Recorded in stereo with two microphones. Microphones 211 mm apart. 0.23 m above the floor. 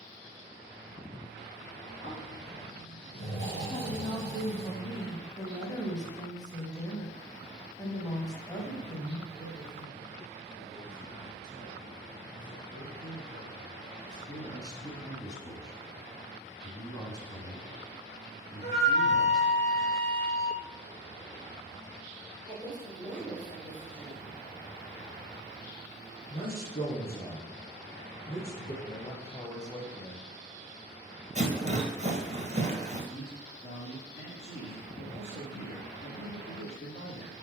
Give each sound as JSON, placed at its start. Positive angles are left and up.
{"t": 2.0, "sound": "snoring", "side_deg": 60, "distance_m": 2.0}
{"t": 3.7, "sound": "a woman speaking", "side_deg": 25, "distance_m": 1.1}
{"t": 5.4, "sound": "a woman speaking", "side_deg": 20, "distance_m": 1.4}
{"t": 9.3, "sound": "a man speaking", "side_deg": 35, "distance_m": 2.5}
{"t": 14.3, "sound": "a man speaking", "side_deg": 20, "distance_m": 1.3}
{"t": 18.6, "sound": "a flute", "side_deg": 60, "distance_m": 2.0}
{"t": 22.5, "sound": "a woman speaking", "side_deg": 5, "distance_m": 3.5}
{"t": 26.3, "sound": "a man speaking", "side_deg": 45, "distance_m": 2.5}
{"t": 28.8, "sound": "a man speaking", "side_deg": 20, "distance_m": 1.0}
{"t": 31.4, "sound": "a rattle", "side_deg": -35, "distance_m": 1.3}
{"t": 33.1, "sound": "a man speaking", "side_deg": 50, "distance_m": 2.5}